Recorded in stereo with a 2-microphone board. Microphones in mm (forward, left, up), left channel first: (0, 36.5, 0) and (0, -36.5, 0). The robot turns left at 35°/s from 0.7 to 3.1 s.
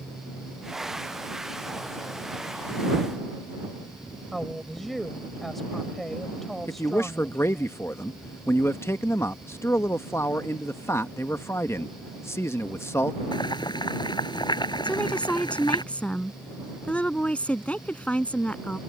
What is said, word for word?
How old is you? Asked Pompey of the tall If you wish for gravy for them, when you have taken them up, stir a little flour into the fat they were fried in. Season it with salt. So they decided to make some. The little boy said they could find some that got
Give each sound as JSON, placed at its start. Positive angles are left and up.
{"t": 4.3, "sound": "a woman speaking", "side_deg": 5}
{"t": 6.7, "sound": "a man speaking", "side_deg": 35}
{"t": 13.3, "sound": "boiling", "side_deg": 85}
{"t": 14.8, "sound": "a woman speaking", "side_deg": 20}